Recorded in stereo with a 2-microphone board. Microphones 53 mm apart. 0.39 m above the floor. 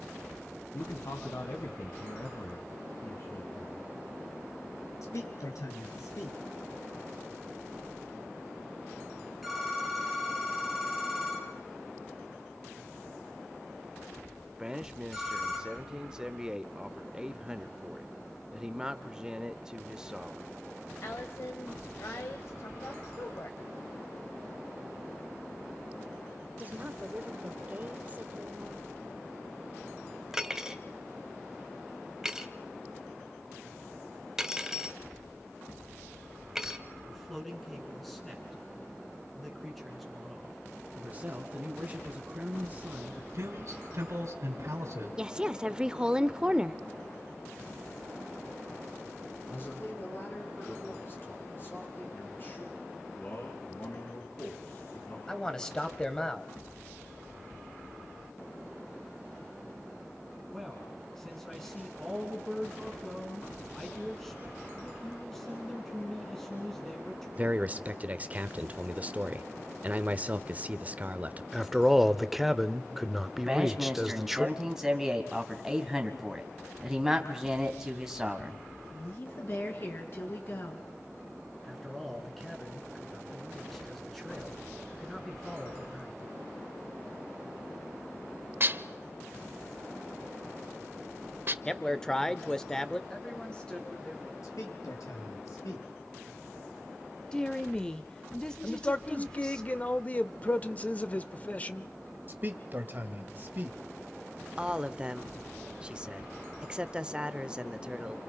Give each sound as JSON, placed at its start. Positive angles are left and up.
{"t": 0.7, "sound": "a man speaking", "side_deg": 70, "distance_m": 3.0}
{"t": 5.0, "sound": "a man speaking", "side_deg": 70, "distance_m": 5.5}
{"t": 9.4, "sound": "a phone ringing", "side_deg": 0, "distance_m": 6.0}
{"t": 14.6, "sound": "a man speaking", "side_deg": -15, "distance_m": 0.9}
{"t": 21.0, "sound": "a woman speaking", "side_deg": 55, "distance_m": 2.0}
{"t": 26.6, "sound": "a woman speaking", "side_deg": -30, "distance_m": 1.5}
{"t": 30.3, "sound": "cutlery clinking", "side_deg": -5, "distance_m": 1.4}
{"t": 37.1, "sound": "a man speaking", "side_deg": 0, "distance_m": 5.5}
{"t": 41.0, "sound": "a man speaking", "side_deg": -30, "distance_m": 3.5}
{"t": 43.3, "sound": "a man speaking", "side_deg": -60, "distance_m": 4.0}
{"t": 45.2, "sound": "a woman speaking", "side_deg": -15, "distance_m": 0.8}
{"t": 49.5, "sound": "a man speaking", "side_deg": 40, "distance_m": 9.5}
{"t": 53.2, "sound": "a man speaking", "side_deg": 55, "distance_m": 6.5}
{"t": 55.3, "sound": "a man speaking", "side_deg": 15, "distance_m": 2.0}
{"t": 60.5, "sound": "a man speaking", "side_deg": 5, "distance_m": 4.0}
{"t": 67.4, "sound": "a man speaking", "side_deg": -30, "distance_m": 0.8}
{"t": 71.5, "sound": "a man speaking", "side_deg": 0, "distance_m": 0.9}
{"t": 73.5, "sound": "a man speaking", "side_deg": -10, "distance_m": 3.0}
{"t": 78.8, "sound": "a woman speaking", "side_deg": 50, "distance_m": 5.0}
{"t": 81.6, "sound": "a man speaking", "side_deg": 0, "distance_m": 6.0}
{"t": 88.6, "sound": "dishes clattering", "side_deg": -45, "distance_m": 0.7}
{"t": 91.7, "sound": "a man speaking", "side_deg": 10, "distance_m": 0.9}
{"t": 93.1, "sound": "a woman speaking", "side_deg": 15, "distance_m": 5.5}
{"t": 94.4, "sound": "a man speaking", "side_deg": 80, "distance_m": 7.5}
{"t": 97.3, "sound": "a woman speaking", "side_deg": 15, "distance_m": 0.9}
{"t": 98.6, "sound": "a man speaking", "side_deg": 30, "distance_m": 0.9}
{"t": 102.3, "sound": "a man speaking", "side_deg": -35, "distance_m": 2.0}
{"t": 104.6, "sound": "a man speaking", "side_deg": -20, "distance_m": 0.8}